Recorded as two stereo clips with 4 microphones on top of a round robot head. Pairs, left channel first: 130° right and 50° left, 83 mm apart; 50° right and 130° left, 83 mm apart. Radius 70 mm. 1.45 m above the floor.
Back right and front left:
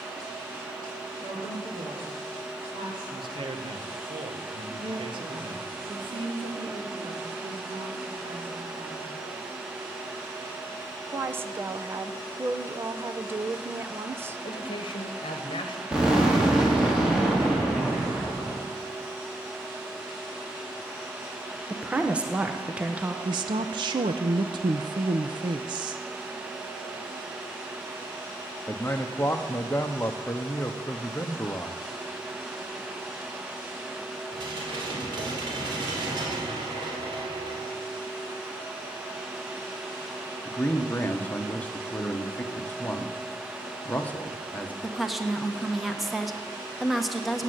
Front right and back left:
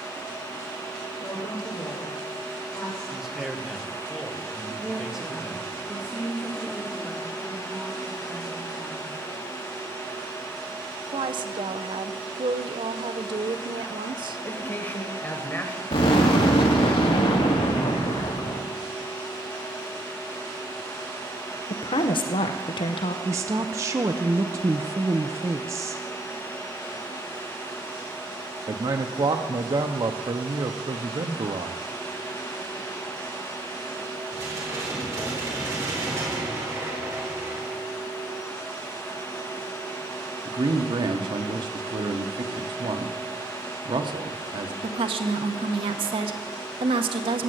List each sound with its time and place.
1.1 s a woman speaking: 10° left, 4 m
3.1 s a man speaking: 50° left, 1.9 m
4.8 s a woman speaking: 50° left, 3.5 m
11.1 s a woman speaking: 110° left, 0.8 m
14.4 s a man speaking: 110° right, 1.1 m
15.9 s an explosion: 35° right, 3 m
21.7 s a woman speaking: 30° right, 1.0 m
23.2 s a woman speaking: 75° left, 0.7 m
28.7 s a man speaking: 160° left, 1.0 m
34.3 s dishes clattering: 75° left, 4 m
40.5 s a man speaking: 155° left, 1.2 m
44.8 s a woman speaking: 135° left, 1.3 m